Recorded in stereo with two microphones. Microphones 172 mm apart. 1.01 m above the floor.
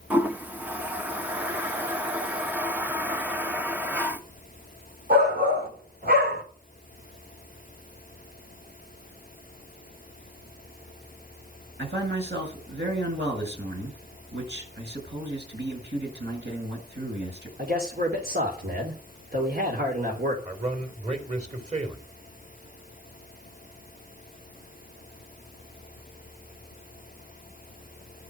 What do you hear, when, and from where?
0.1 s a toilet flushing: 10° right (ahead or behind), 1.1 m
5.1 s a shout: 65° right (ahead or behind), 4.5 m
11.8 s a man speaking: 85° right, 7.5 m
17.6 s a man speaking: 65° right (ahead or behind), 3 m
20.4 s a man speaking: 45° right (ahead or behind), 3.5 m